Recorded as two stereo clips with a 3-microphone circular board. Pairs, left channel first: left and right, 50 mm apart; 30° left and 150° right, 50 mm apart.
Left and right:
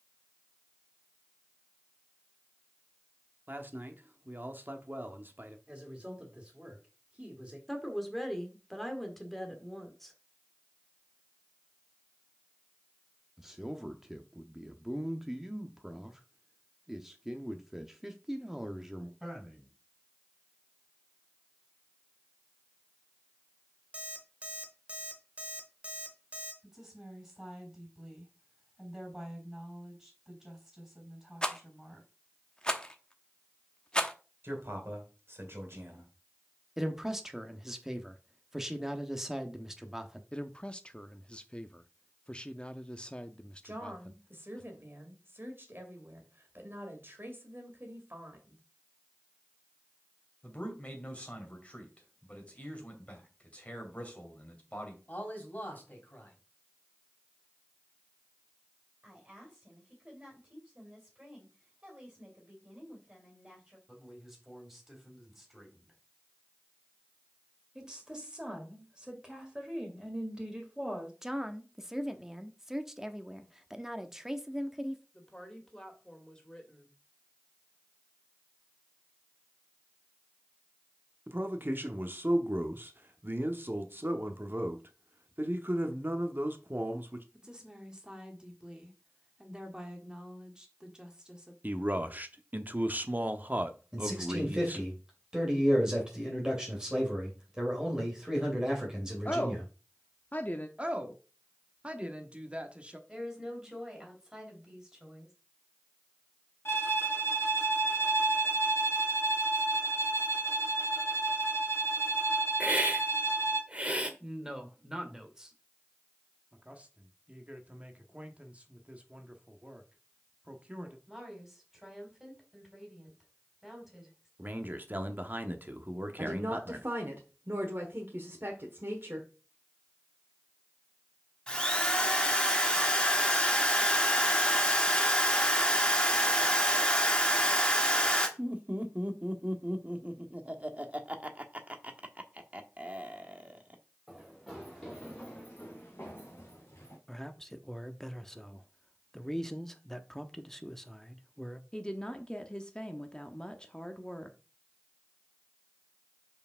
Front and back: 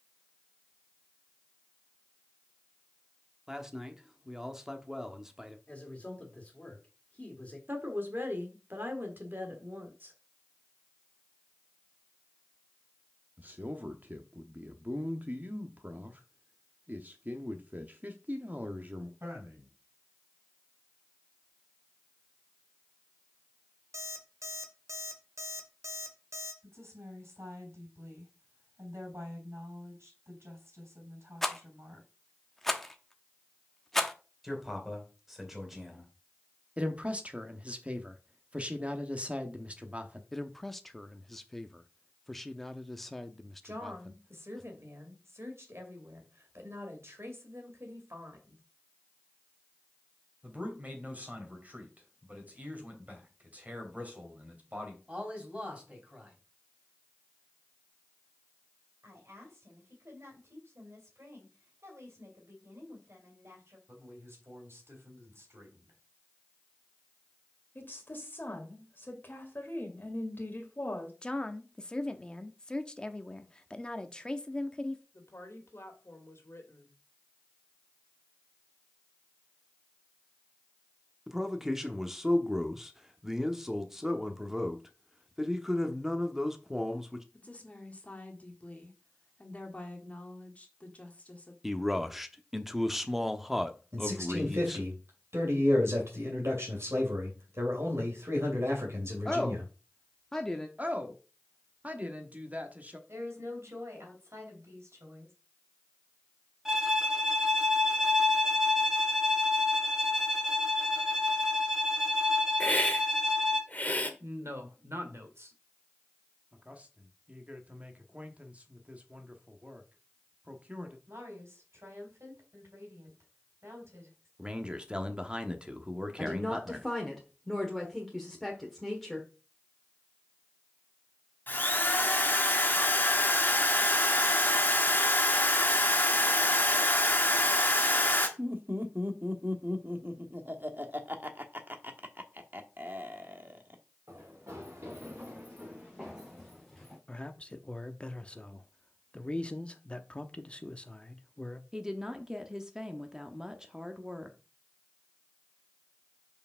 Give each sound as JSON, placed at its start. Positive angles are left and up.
{"t": 3.5, "sound": "a man speaking", "azimuth_deg": -75, "distance_m": 0.9}
{"t": 5.7, "sound": "a man speaking", "azimuth_deg": -25, "distance_m": 2.0}
{"t": 7.7, "sound": "a woman speaking", "azimuth_deg": 175, "distance_m": 1.6}
{"t": 13.4, "sound": "a man speaking", "azimuth_deg": -170, "distance_m": 0.7}
{"t": 19.2, "sound": "a man speaking", "azimuth_deg": -175, "distance_m": 4.0}
{"t": 23.9, "sound": "an alarm clock", "azimuth_deg": -150, "distance_m": 1.2}
{"t": 26.6, "sound": "a woman speaking", "azimuth_deg": -175, "distance_m": 4.0}
{"t": 31.4, "sound": "a rattle", "azimuth_deg": 100, "distance_m": 0.8}
{"t": 34.4, "sound": "a man speaking", "azimuth_deg": -65, "distance_m": 2.5}
{"t": 36.8, "sound": "a man speaking", "azimuth_deg": -160, "distance_m": 0.9}
{"t": 40.3, "sound": "a man speaking", "azimuth_deg": 105, "distance_m": 0.6}
{"t": 43.6, "sound": "a woman speaking", "azimuth_deg": -130, "distance_m": 2.0}
{"t": 50.4, "sound": "a man speaking", "azimuth_deg": 155, "distance_m": 2.0}
{"t": 55.1, "sound": "a man speaking", "azimuth_deg": 145, "distance_m": 3.0}
{"t": 59.0, "sound": "a woman speaking", "azimuth_deg": -155, "distance_m": 3.0}
{"t": 63.9, "sound": "a man speaking", "azimuth_deg": -175, "distance_m": 3.5}
{"t": 67.8, "sound": "a woman speaking", "azimuth_deg": -15, "distance_m": 1.8}
{"t": 71.2, "sound": "a woman speaking", "azimuth_deg": -20, "distance_m": 0.8}
{"t": 75.1, "sound": "a woman speaking", "azimuth_deg": 20, "distance_m": 2.0}
{"t": 81.3, "sound": "a man speaking", "azimuth_deg": -70, "distance_m": 0.8}
{"t": 87.3, "sound": "a woman speaking", "azimuth_deg": -20, "distance_m": 1.5}
{"t": 91.6, "sound": "a man speaking", "azimuth_deg": -65, "distance_m": 0.8}
{"t": 93.9, "sound": "a man speaking", "azimuth_deg": -165, "distance_m": 2.5}
{"t": 99.2, "sound": "a woman speaking", "azimuth_deg": 105, "distance_m": 0.7}
{"t": 100.8, "sound": "a woman speaking", "azimuth_deg": -130, "distance_m": 1.1}
{"t": 103.1, "sound": "a woman speaking", "azimuth_deg": -170, "distance_m": 3.0}
{"t": 106.7, "sound": "a violin", "azimuth_deg": 130, "distance_m": 1.8}
{"t": 112.6, "sound": "a hiss", "azimuth_deg": -25, "distance_m": 1.0}
{"t": 114.2, "sound": "a man speaking", "azimuth_deg": -165, "distance_m": 1.5}
{"t": 116.5, "sound": "a man speaking", "azimuth_deg": -120, "distance_m": 1.0}
{"t": 121.1, "sound": "a woman speaking", "azimuth_deg": -175, "distance_m": 3.5}
{"t": 124.4, "sound": "a man speaking", "azimuth_deg": -95, "distance_m": 0.9}
{"t": 126.2, "sound": "a woman speaking", "azimuth_deg": -60, "distance_m": 1.3}
{"t": 131.5, "sound": "a drill", "azimuth_deg": 30, "distance_m": 1.3}
{"t": 138.4, "sound": "laughter", "azimuth_deg": -135, "distance_m": 1.1}
{"t": 144.1, "sound": "running footsteps", "azimuth_deg": 180, "distance_m": 3.5}
{"t": 147.1, "sound": "a man speaking", "azimuth_deg": 20, "distance_m": 0.7}
{"t": 151.7, "sound": "a woman speaking", "azimuth_deg": 145, "distance_m": 0.8}